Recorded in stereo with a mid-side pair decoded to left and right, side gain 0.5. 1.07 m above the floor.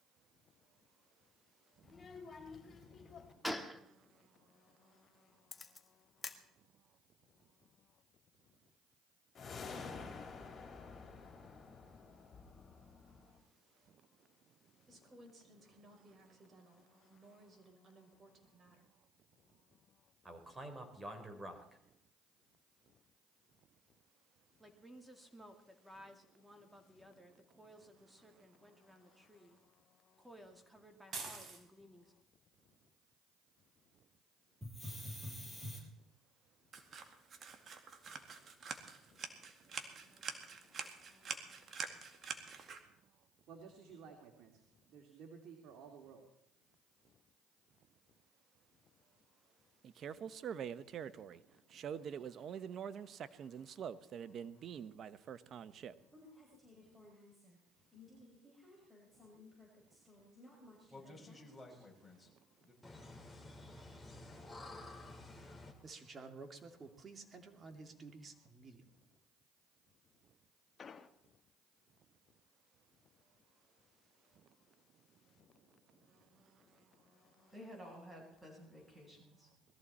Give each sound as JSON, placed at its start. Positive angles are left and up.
{"t": 1.8, "sound": "a child speaking", "azimuth_deg": 35, "distance_m": 5.0}
{"t": 3.4, "sound": "a gunshot", "azimuth_deg": 5, "distance_m": 1.7}
{"t": 5.5, "sound": "a camera shutter", "azimuth_deg": 30, "distance_m": 1.6}
{"t": 9.3, "sound": "a whoosh", "azimuth_deg": 40, "distance_m": 4.0}
{"t": 14.9, "sound": "a woman speaking", "azimuth_deg": -30, "distance_m": 5.0}
{"t": 20.2, "sound": "a man speaking", "azimuth_deg": -15, "distance_m": 4.0}
{"t": 24.6, "sound": "a woman speaking", "azimuth_deg": -5, "distance_m": 2.5}
{"t": 31.1, "sound": "dishes clattering", "azimuth_deg": -45, "distance_m": 4.5}
{"t": 34.6, "sound": "a hiss", "azimuth_deg": -5, "distance_m": 6.5}
{"t": 36.7, "sound": "scissors", "azimuth_deg": -40, "distance_m": 2.0}
{"t": 43.5, "sound": "a man speaking", "azimuth_deg": -65, "distance_m": 2.5}
{"t": 49.8, "sound": "a man speaking", "azimuth_deg": -50, "distance_m": 0.9}
{"t": 56.1, "sound": "a woman speaking", "azimuth_deg": 0, "distance_m": 6.0}
{"t": 60.9, "sound": "a man speaking", "azimuth_deg": 15, "distance_m": 6.0}
{"t": 62.8, "sound": "laughter", "azimuth_deg": 15, "distance_m": 4.5}
{"t": 65.8, "sound": "a man speaking", "azimuth_deg": -30, "distance_m": 2.5}
{"t": 70.8, "sound": "an explosion", "azimuth_deg": 40, "distance_m": 1.1}
{"t": 77.5, "sound": "a woman speaking", "azimuth_deg": -10, "distance_m": 9.0}